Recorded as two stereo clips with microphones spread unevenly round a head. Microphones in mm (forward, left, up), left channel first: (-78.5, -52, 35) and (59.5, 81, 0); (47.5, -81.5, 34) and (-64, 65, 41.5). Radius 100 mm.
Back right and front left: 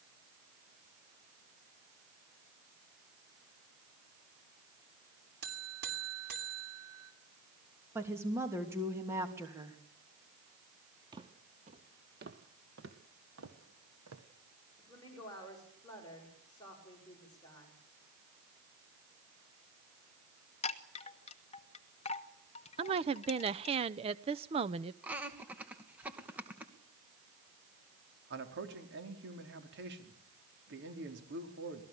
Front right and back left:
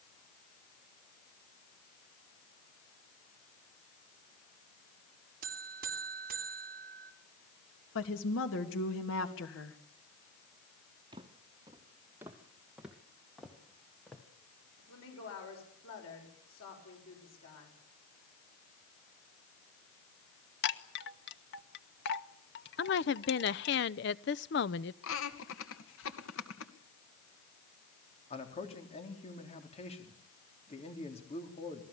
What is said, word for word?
But his mother drew him after her. Flamingo hours fluttered softly through the sky. I might have been a hand at this moment if... On approaching any human habitation, the Indians blew horns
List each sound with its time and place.
5.4 s a buzzer: 80° left, 3 m
8.0 s a woman speaking: 35° right, 3 m
11.1 s footsteps: 110° left, 1.8 m; by 14.2 s 35° left, 3 m
14.8 s a woman speaking: 65° right, 7 m
20.6 s a chime: 80° right, 1.2 m
22.8 s a woman speaking: 20° right, 0.7 m
25.0 s laughter: 40° right, 2.5 m
28.3 s a man speaking: 5° left, 3.5 m